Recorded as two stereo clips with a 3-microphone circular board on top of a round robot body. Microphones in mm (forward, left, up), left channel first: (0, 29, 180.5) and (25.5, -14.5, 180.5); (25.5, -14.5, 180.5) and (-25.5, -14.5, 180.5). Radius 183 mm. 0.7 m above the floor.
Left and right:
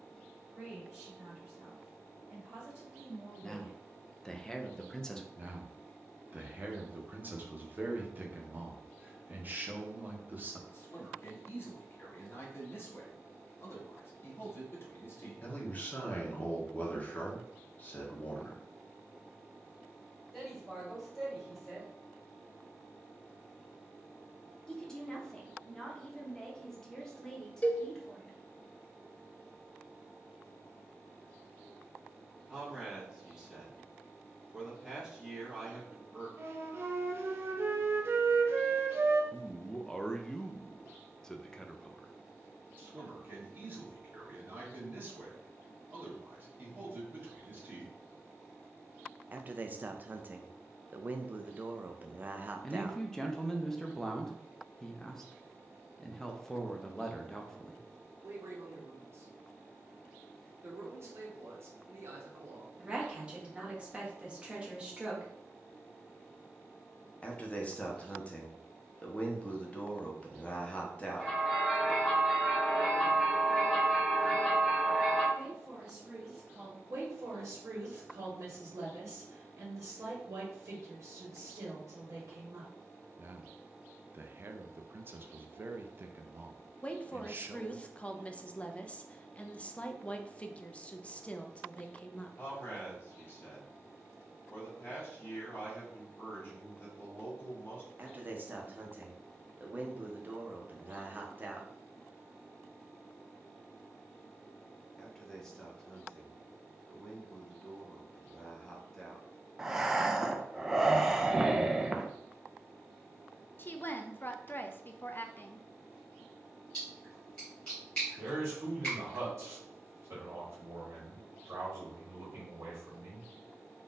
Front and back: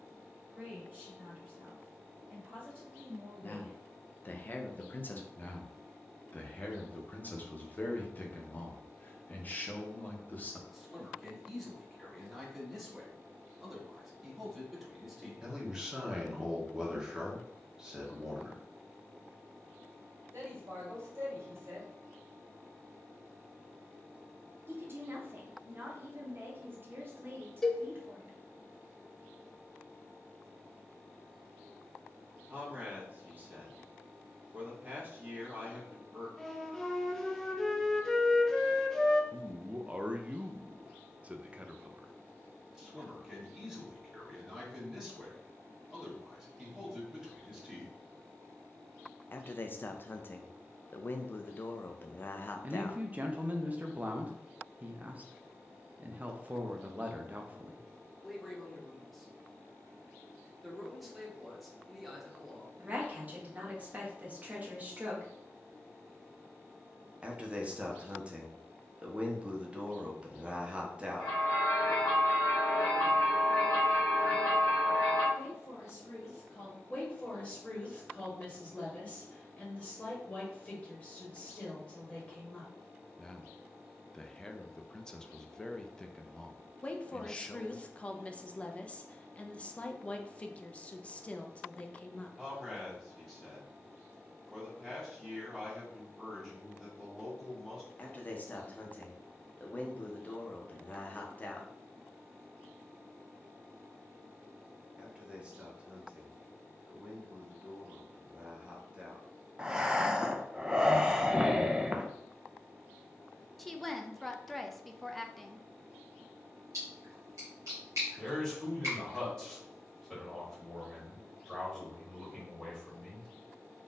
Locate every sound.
0.5 s a woman speaking: 130° right, 1.7 m
3.4 s a man speaking: 45° left, 0.7 m
5.4 s a man speaking: 35° right, 1.0 m
10.7 s a man speaking: 90° left, 1.8 m
15.4 s a man speaking: 110° left, 1.1 m
20.3 s a man speaking: 150° right, 1.8 m
24.7 s a woman speaking: 165° right, 1.1 m
27.6 s a cowbell: 80° left, 0.6 m
32.5 s a man speaking: 135° right, 1.5 m
36.4 s a flute: 80° right, 0.7 m
39.3 s a man speaking: straight behind, 0.6 m
42.8 s a man speaking: 105° right, 1.6 m
49.3 s a man speaking: 20° right, 0.5 m
52.6 s a man speaking: 170° right, 0.7 m
58.2 s a man speaking: 90° right, 1.2 m
62.8 s a woman speaking: 125° right, 1.4 m
67.2 s a man speaking: 145° left, 0.9 m
71.2 s a bell: 30° left, 0.7 m
75.4 s a woman speaking: straight ahead, 1.4 m
76.9 s a woman speaking: 75° right, 1.2 m
83.2 s a man speaking: 75° right, 0.6 m
86.8 s a woman speaking: 60° left, 0.6 m
92.4 s a man speaking: 80° left, 1.3 m
98.0 s a man speaking: 35° right, 1.0 m
105.0 s a man speaking: 175° left, 1.1 m
109.6 s breathing: 125° right, 0.7 m
113.6 s a woman speaking: 85° left, 0.6 m
116.7 s a splash: 165° right, 0.6 m
118.2 s a man speaking: 95° right, 1.5 m